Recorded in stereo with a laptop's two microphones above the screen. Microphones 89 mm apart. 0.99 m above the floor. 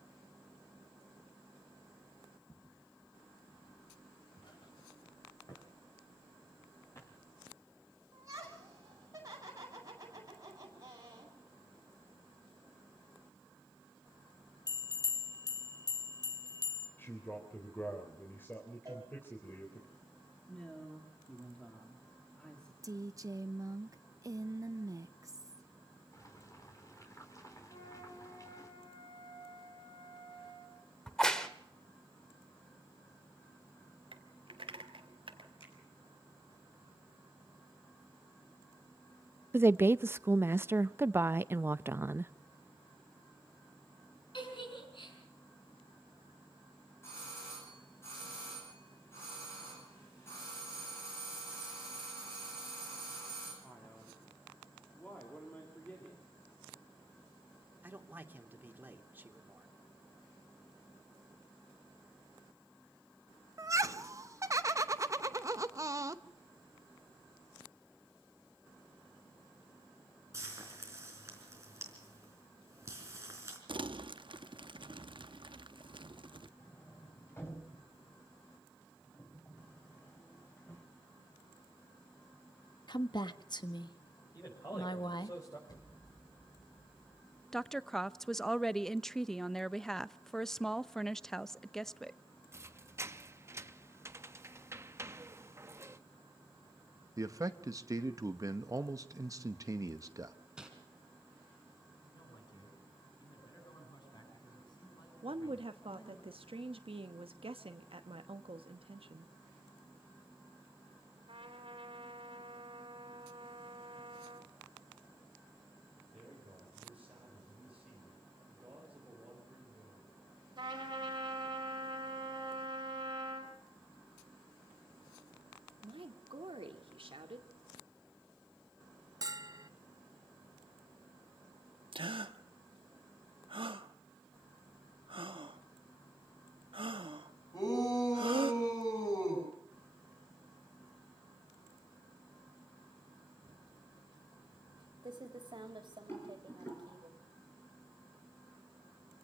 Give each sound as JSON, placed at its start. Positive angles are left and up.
{"t": 2.5, "sound": "footsteps", "side_deg": 70, "distance_m": 7.5}
{"t": 8.1, "sound": "laughter", "side_deg": -40, "distance_m": 5.5}
{"t": 14.7, "sound": "a bell", "side_deg": 45, "distance_m": 1.4}
{"t": 17.0, "sound": "a man speaking", "side_deg": 25, "distance_m": 3.5}
{"t": 18.9, "sound": "a cowbell", "side_deg": -35, "distance_m": 5.0}
{"t": 20.5, "sound": "a man speaking", "side_deg": 10, "distance_m": 2.0}
{"t": 22.8, "sound": "a woman speaking", "side_deg": -40, "distance_m": 0.6}
{"t": 26.1, "sound": "boiling", "side_deg": 35, "distance_m": 4.0}
{"t": 27.7, "sound": "a flute", "side_deg": 75, "distance_m": 8.5}
{"t": 31.1, "sound": "a crack", "side_deg": 5, "distance_m": 1.2}
{"t": 34.1, "sound": "typing on a keyboard", "side_deg": -75, "distance_m": 1.6}
{"t": 35.6, "sound": "a finger snap", "side_deg": 70, "distance_m": 7.5}
{"t": 39.5, "sound": "a woman speaking", "side_deg": -25, "distance_m": 0.6}
{"t": 44.3, "sound": "a giggle", "side_deg": 65, "distance_m": 6.5}
{"t": 47.0, "sound": "a doorbell", "side_deg": 30, "distance_m": 10.0}
{"t": 53.6, "sound": "a man speaking", "side_deg": 15, "distance_m": 2.5}
{"t": 57.8, "sound": "a man speaking", "side_deg": -20, "distance_m": 2.5}
{"t": 63.6, "sound": "laughter", "side_deg": -35, "distance_m": 0.8}
{"t": 70.3, "sound": "frying", "side_deg": -30, "distance_m": 4.0}
{"t": 73.7, "sound": "crumpling", "side_deg": -60, "distance_m": 0.9}
{"t": 76.6, "sound": "a sliding door", "side_deg": 25, "distance_m": 5.0}
{"t": 82.9, "sound": "a woman speaking", "side_deg": 50, "distance_m": 1.3}
{"t": 84.3, "sound": "a man speaking", "side_deg": 40, "distance_m": 6.0}
{"t": 85.7, "sound": "an explosion", "side_deg": 45, "distance_m": 4.5}
{"t": 87.5, "sound": "a woman speaking", "side_deg": 5, "distance_m": 0.7}
{"t": 92.5, "sound": "a squeak", "side_deg": -30, "distance_m": 0.5}
{"t": 97.2, "sound": "a man speaking", "side_deg": -35, "distance_m": 0.9}
{"t": 100.6, "sound": "crumpling", "side_deg": -10, "distance_m": 2.5}
{"t": 102.1, "sound": "a man speaking", "side_deg": 50, "distance_m": 8.5}
{"t": 105.2, "sound": "a woman speaking", "side_deg": -80, "distance_m": 1.0}
{"t": 111.3, "sound": "a trumpet", "side_deg": -80, "distance_m": 3.0}
{"t": 116.1, "sound": "a man speaking", "side_deg": -15, "distance_m": 5.5}
{"t": 120.6, "sound": "a trumpet", "side_deg": -50, "distance_m": 3.5}
{"t": 125.8, "sound": "a woman speaking", "side_deg": -75, "distance_m": 2.0}
{"t": 129.2, "sound": "a bell", "side_deg": -40, "distance_m": 0.7}
{"t": 131.9, "sound": "a gasp", "side_deg": -65, "distance_m": 1.3}
{"t": 137.5, "sound": "a shout", "side_deg": 45, "distance_m": 8.0}
{"t": 143.4, "sound": "typing on a keyboard", "side_deg": -55, "distance_m": 3.0}
{"t": 146.1, "sound": "a rattle", "side_deg": 25, "distance_m": 5.0}